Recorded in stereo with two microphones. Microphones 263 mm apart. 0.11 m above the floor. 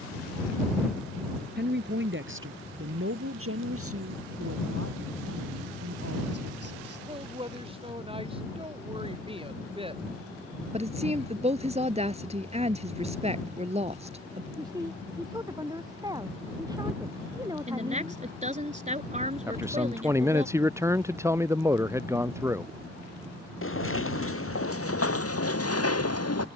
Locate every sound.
1.6 s a woman speaking: 40° right (ahead or behind); by 7.0 s 65° right (ahead or behind)
7.1 s a woman speaking: 20° right (ahead or behind)
10.7 s a woman speaking: 25° right (ahead or behind)
14.6 s a woman speaking: 15° right (ahead or behind)
17.7 s a woman speaking: 25° right (ahead or behind)
19.5 s a man speaking: 10° right (ahead or behind)
23.6 s footsteps: 50° left (ahead or behind); by 26.4 s 65° left (ahead or behind)